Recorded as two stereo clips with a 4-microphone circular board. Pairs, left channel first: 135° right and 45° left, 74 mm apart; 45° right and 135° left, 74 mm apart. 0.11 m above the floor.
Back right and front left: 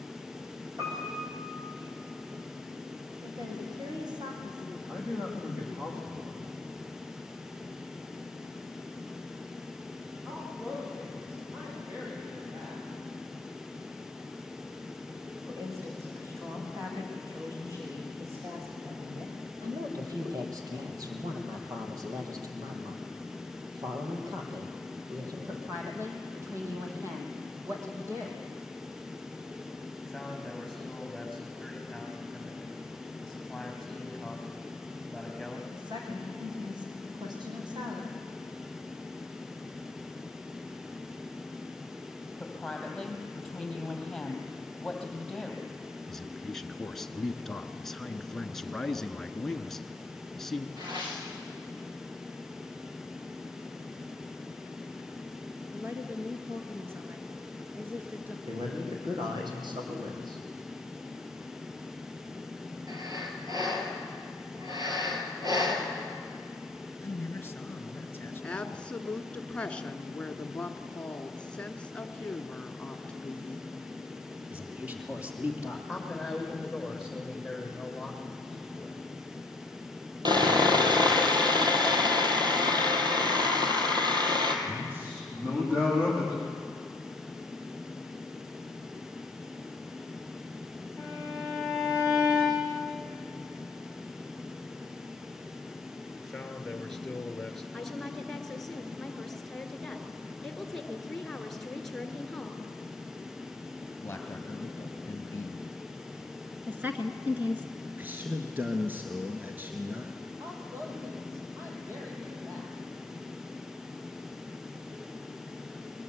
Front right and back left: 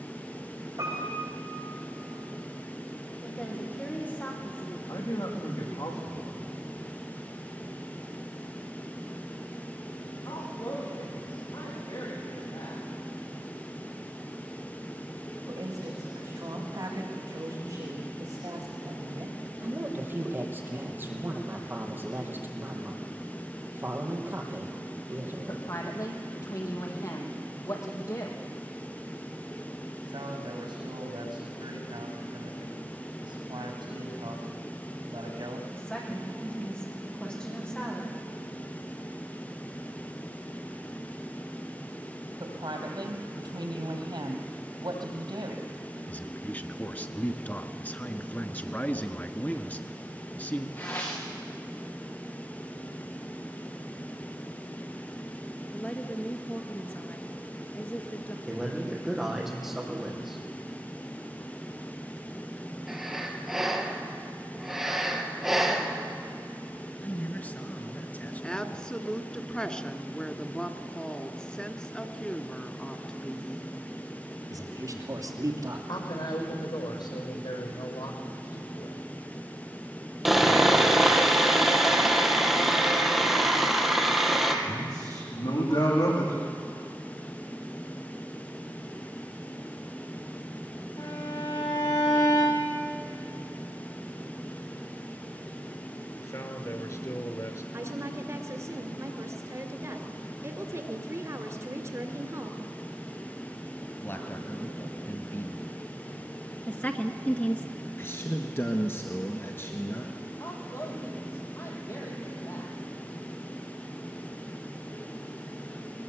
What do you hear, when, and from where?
0.8 s a piano: 90° left, 8.5 m
3.2 s a woman speaking: 20° left, 5 m
4.9 s a man speaking: 15° right, 6 m
10.2 s a woman speaking: 10° right, 8 m
15.5 s a woman speaking: 95° left, 7.5 m
19.6 s a woman speaking: 75° left, 3.5 m
25.5 s a woman speaking: 5° right, 4 m
30.0 s a man speaking: 130° left, 5.5 m
35.7 s a woman speaking: 35° left, 5 m
42.4 s a woman speaking: 135° left, 3.5 m
46.1 s a man speaking: 55° right, 1.1 m
50.8 s tearing paper: 15° left, 5 m
55.7 s a woman speaking: 5° left, 2 m
58.5 s a man speaking: 50° left, 5 m
62.9 s breathing: 50° left, 3 m
67.0 s a man speaking: 95° right, 1.6 m
68.4 s a woman speaking: 95° right, 1.1 m
74.5 s a man speaking: 115° left, 2.5 m
75.9 s a man speaking: 40° right, 6 m
80.2 s sawing: 50° left, 2.5 m
84.7 s a man speaking: 20° right, 8.5 m
91.0 s a violin: 20° right, 7 m
96.2 s a man speaking: 55° right, 2 m
97.7 s a woman speaking: 145° left, 1.8 m
104.0 s a man speaking: 80° right, 1.8 m
106.7 s a woman speaking: straight ahead, 1.7 m
108.0 s a man speaking: 5° right, 1.4 m
110.4 s a woman speaking: straight ahead, 4.5 m